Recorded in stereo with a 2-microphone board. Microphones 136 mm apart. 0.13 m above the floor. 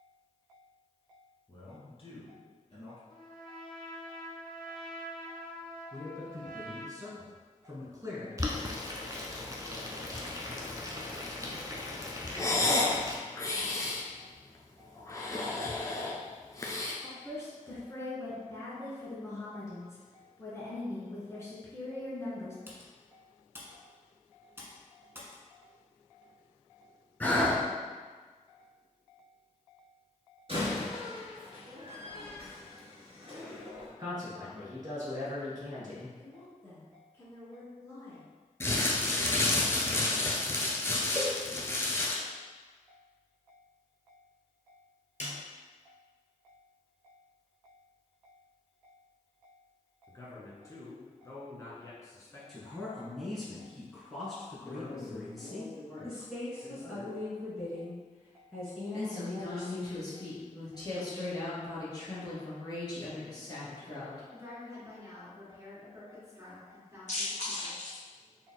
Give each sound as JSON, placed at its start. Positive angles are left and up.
{"t": 1.5, "sound": "a man speaking", "side_deg": 35, "distance_m": 1.4}
{"t": 3.1, "sound": "a trumpet", "side_deg": 35, "distance_m": 1.0}
{"t": 5.9, "sound": "a man speaking", "side_deg": -25, "distance_m": 1.1}
{"t": 8.4, "sound": "boiling", "side_deg": -25, "distance_m": 0.6}
{"t": 12.4, "sound": "breathing", "side_deg": 25, "distance_m": 0.6}
{"t": 17.0, "sound": "a woman speaking", "side_deg": 20, "distance_m": 1.4}
{"t": 22.7, "sound": "typing on a keyboard", "side_deg": -15, "distance_m": 0.8}
{"t": 27.2, "sound": "breathing", "side_deg": 10, "distance_m": 0.7}
{"t": 30.5, "sound": "a door slam", "side_deg": -45, "distance_m": 1.5}
{"t": 34.0, "sound": "a man speaking", "side_deg": -30, "distance_m": 1.4}
{"t": 36.2, "sound": "a woman speaking", "side_deg": 20, "distance_m": 1.9}
{"t": 38.6, "sound": "crumpling", "side_deg": 20, "distance_m": 0.7}
{"t": 41.1, "sound": "a cowbell", "side_deg": -20, "distance_m": 1.7}
{"t": 45.2, "sound": "a snare drum", "side_deg": 60, "distance_m": 1.2}
{"t": 50.1, "sound": "a man speaking", "side_deg": 25, "distance_m": 1.2}
{"t": 52.5, "sound": "a man speaking", "side_deg": 0, "distance_m": 1.4}
{"t": 54.6, "sound": "a man speaking", "side_deg": 25, "distance_m": 1.9}
{"t": 56.0, "sound": "a woman speaking", "side_deg": 0, "distance_m": 1.6}
{"t": 58.9, "sound": "a woman speaking", "side_deg": 30, "distance_m": 1.9}
{"t": 64.3, "sound": "a woman speaking", "side_deg": -25, "distance_m": 1.9}
{"t": 67.1, "sound": "chewing", "side_deg": 60, "distance_m": 1.7}